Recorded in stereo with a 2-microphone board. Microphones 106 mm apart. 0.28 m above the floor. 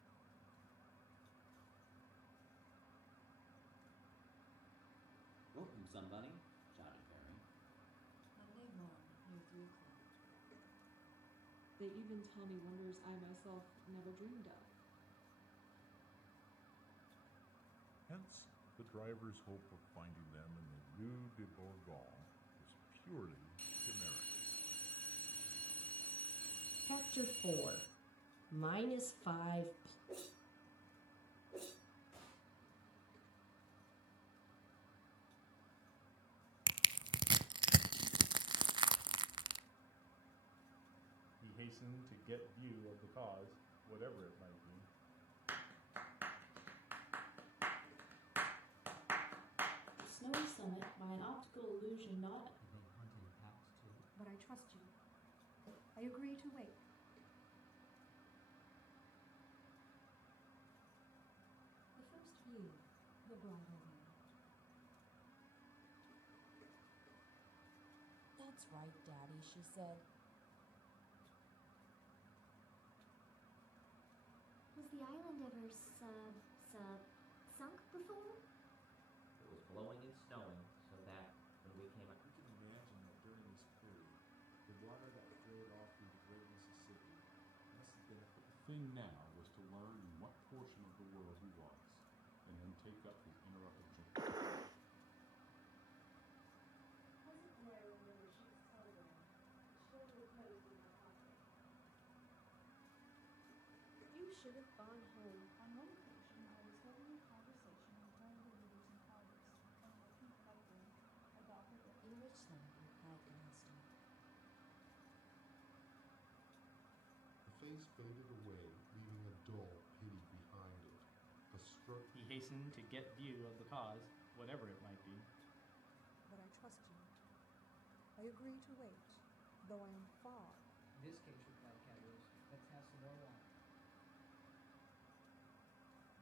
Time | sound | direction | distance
5.5 | a man speaking | 75° right (ahead or behind) | 3.5 m
8.4 | a woman speaking | 55° left (ahead or behind) | 4 m
11.8 | a woman speaking | 70° right (ahead or behind) | 3.5 m
18.1 | a man speaking | 20° left (ahead or behind) | 1.0 m
23.6 | a bell | 15° left (ahead or behind) | 1.2 m
26.9 | a woman speaking | 65° left (ahead or behind) | 2 m
30.1 | a whoosh | 5° left (ahead or behind) | 8.5 m
36.7 | crushing | 50° right (ahead or behind) | 0.5 m
41.4 | a man speaking | 35° right (ahead or behind) | 1.5 m
45.5 | a clap | 20° right (ahead or behind) | 2 m
50.0 | a woman speaking | 70° left (ahead or behind) | 5 m
52.6 | a man speaking | 30° left (ahead or behind) | 3.5 m
54.2 | a woman speaking | 10° left (ahead or behind) | 2.5 m
55.7 | a snare drum | 30° right (ahead or behind) | 7.5 m
62.0 | a woman speaking | 40° left (ahead or behind) | 9 m
68.4 | a woman speaking | 50° right (ahead or behind) | 1.4 m
74.8 | a woman speaking | 10° left (ahead or behind) | 3 m
79.4 | a man speaking | 5° left (ahead or behind) | 3.5 m
82.2 | a man speaking | 50° right (ahead or behind) | 3 m
88.4 | a man speaking | 50° right (ahead or behind) | 1.8 m
94.2 | a gunshot | 40° right (ahead or behind) | 0.8 m
97.2 | a woman speaking | 15° right (ahead or behind) | 9.5 m
104.1 | a woman speaking | centre (ahead or behind) | 1.6 m
105.6 | a woman speaking | 30° right (ahead or behind) | 2 m
112.0 | a woman speaking | centre (ahead or behind) | 8 m
117.5 | a man speaking | 55° right (ahead or behind) | 2.5 m
122.1 | a man speaking | 5° left (ahead or behind) | 2.0 m
126.3 | a woman speaking | 35° left (ahead or behind) | 1.0 m
130.9 | a man speaking | 10° left (ahead or behind) | 5.5 m